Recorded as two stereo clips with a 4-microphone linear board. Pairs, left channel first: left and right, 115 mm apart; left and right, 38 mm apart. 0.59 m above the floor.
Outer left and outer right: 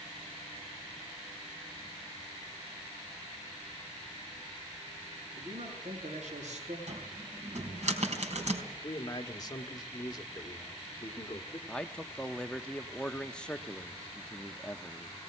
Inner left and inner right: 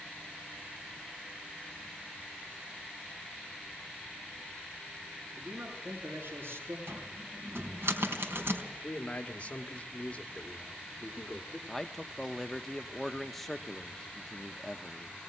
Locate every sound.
5.3 s a man speaking: 75° right (ahead or behind), 8.5 m
6.9 s a cupboard door: 75° right (ahead or behind), 4 m
8.7 s a man speaking: 35° left (ahead or behind), 1.7 m
11.7 s a man speaking: 10° left (ahead or behind), 0.8 m